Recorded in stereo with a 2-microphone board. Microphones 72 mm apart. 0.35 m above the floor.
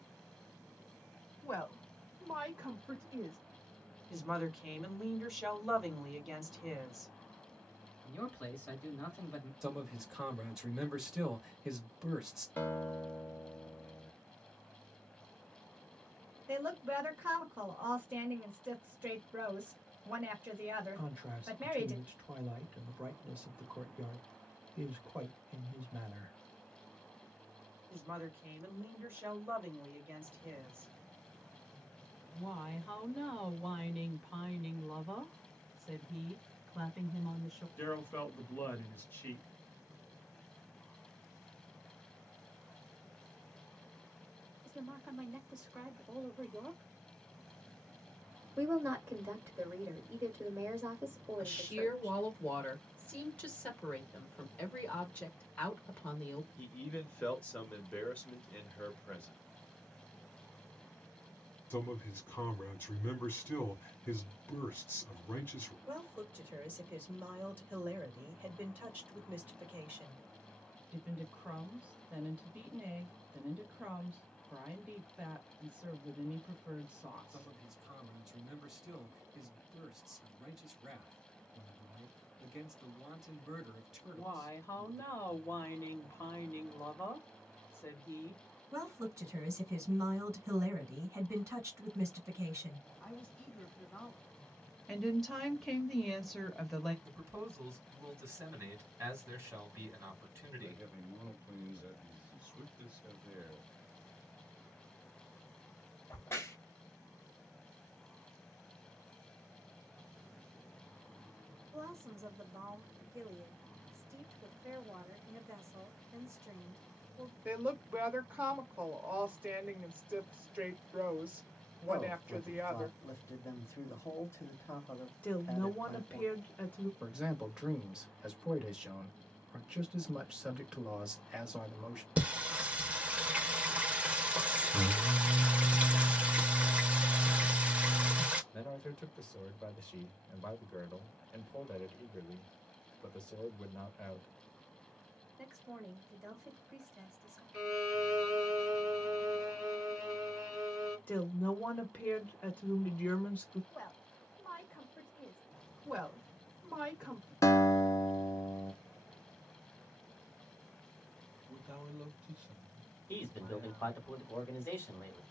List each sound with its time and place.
1.4 s a woman speaking: 35° left (ahead or behind), 1.0 m; by 3.4 s 45° right (ahead or behind), 1.1 m
4.1 s a woman speaking: 5° right (ahead or behind), 1.1 m
8.0 s a man speaking: 20° left (ahead or behind), 1.6 m
9.6 s a man speaking: 5° right (ahead or behind), 1.2 m
12.6 s a guitar: 25° left (ahead or behind), 0.6 m
16.5 s a woman speaking: 25° right (ahead or behind), 0.9 m
20.9 s a man speaking: 20° right (ahead or behind), 1.2 m
27.9 s a woman speaking: 30° right (ahead or behind), 1.5 m
32.2 s a woman speaking: centre (ahead or behind), 0.9 m
37.8 s a man speaking: 30° left (ahead or behind), 1.1 m
44.6 s a woman speaking: 10° right (ahead or behind), 1.1 m
48.6 s a woman speaking: 30° right (ahead or behind), 1.0 m
51.4 s a woman speaking: 20° left (ahead or behind), 1.2 m
56.6 s a man speaking: 20° left (ahead or behind), 0.9 m
61.7 s a man speaking: 30° left (ahead or behind), 1.5 m
65.9 s a woman speaking: 25° right (ahead or behind), 1.6 m
70.9 s a woman speaking: 15° right (ahead or behind), 1.0 m
77.3 s a man speaking: 5° right (ahead or behind), 1.4 m
84.0 s a woman speaking: 35° left (ahead or behind), 1.1 m
88.7 s a woman speaking: 40° right (ahead or behind), 1.8 m
93.0 s a woman speaking: 15° left (ahead or behind), 1.1 m
94.9 s a woman speaking: 5° left (ahead or behind), 1.0 m
97.0 s a man speaking: 35° right (ahead or behind), 1.8 m
100.6 s a man speaking: 15° right (ahead or behind), 1.4 m
106.1 s a crack: 35° left (ahead or behind), 1.0 m
111.7 s a woman speaking: 40° right (ahead or behind), 1.0 m
117.5 s a woman speaking: 20° right (ahead or behind), 1.0 m
121.9 s a man speaking: 35° left (ahead or behind), 1.4 m
125.2 s a woman speaking: 20° left (ahead or behind), 0.9 m
127.0 s a man speaking: 10° right (ahead or behind), 1.2 m
132.2 s singing: 20° right (ahead or behind), 0.5 m
138.5 s a man speaking: 15° left (ahead or behind), 1.0 m
145.4 s a woman speaking: 10° right (ahead or behind), 1.3 m
147.5 s a violin: 5° right (ahead or behind), 1.1 m
151.1 s a woman speaking: 20° left (ahead or behind), 0.9 m
153.7 s a woman speaking: 15° left (ahead or behind), 0.9 m
155.8 s a woman speaking: 15° right (ahead or behind), 1.0 m
157.4 s a guitar: 45° left (ahead or behind), 0.5 m
161.5 s a man speaking: 15° right (ahead or behind), 1.1 m
163.1 s a man speaking: 30° left (ahead or behind), 1.3 m